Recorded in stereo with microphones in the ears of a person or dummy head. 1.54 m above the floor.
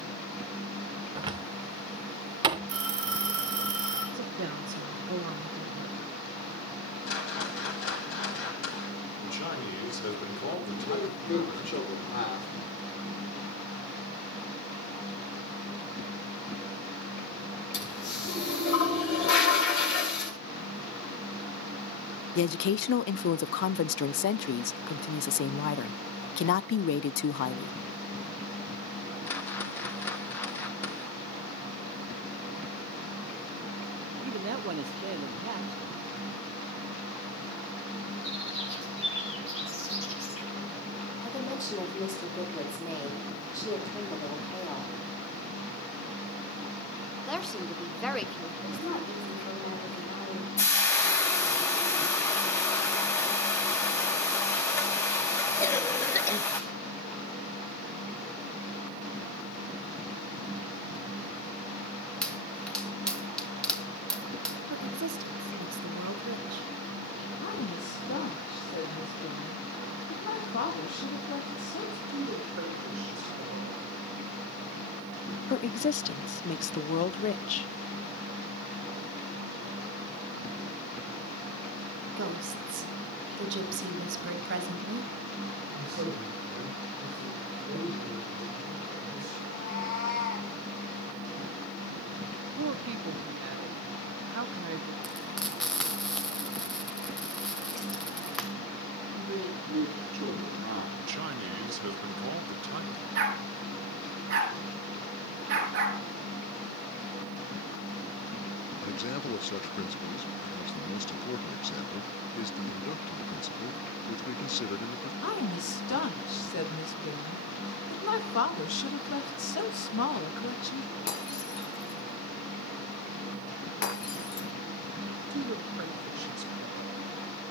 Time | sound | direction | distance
1.1 | a cupboard door | 25° right (ahead or behind) | 0.7 m
2.7 | a phone ringing | 65° right (ahead or behind) | 5.5 m
4.1 | a woman speaking | 70° right (ahead or behind) | 1.2 m
7.1 | a whoosh | 80° left | 6.5 m
9.2 | a man speaking | 60° left (ahead or behind) | 5 m
10.8 | a man speaking | 45° left (ahead or behind) | 4.5 m
17.7 | a toilet flushing | 75° left (ahead or behind) | 10 m
22.4 | a woman speaking | 55° left (ahead or behind) | 0.6 m
29.3 | a whoosh | 15° left (ahead or behind) | 1.0 m
34.2 | a man speaking | 50° right (ahead or behind) | 0.6 m
38.2 | a bird | 30° left (ahead or behind) | 8 m
41.2 | a woman speaking | 15° left (ahead or behind) | 3.5 m
47.3 | a woman speaking | 5° left (ahead or behind) | 1.3 m
48.6 | a woman speaking | 40° left (ahead or behind) | 8.5 m
50.6 | frying | 10° left (ahead or behind) | 1.7 m
55.6 | a cough | 20° left (ahead or behind) | 1.2 m
62.2 | a pop | 10° left (ahead or behind) | 1.8 m
64.7 | a woman speaking | 80° right | 1.5 m
67.4 | a woman speaking | 55° left (ahead or behind) | 2.5 m
72.1 | a woman speaking | 65° right (ahead or behind) | 5 m
75.5 | a woman speaking | 45° left (ahead or behind) | 0.5 m
82.2 | a woman speaking | 70° right (ahead or behind) | 2.5 m
85.7 | a man speaking | 60° right (ahead or behind) | 6 m
89.5 | a cat meowing | 55° left (ahead or behind) | 5 m
92.6 | a woman speaking | 75° right (ahead or behind) | 0.9 m
95.0 | frying | centre (ahead or behind) | 1.4 m
99.2 | a man speaking | 85° right | 3 m
101.0 | a man speaking | 70° right (ahead or behind) | 1.2 m
103.2 | a dog barking | 60° right (ahead or behind) | 4.5 m
108.8 | a man speaking | 50° left (ahead or behind) | 0.7 m
115.2 | a woman speaking | 90° left | 1.9 m
121.1 | breaking glass | 75° left (ahead or behind) | 5 m
125.3 | a woman speaking | 60° right (ahead or behind) | 1.2 m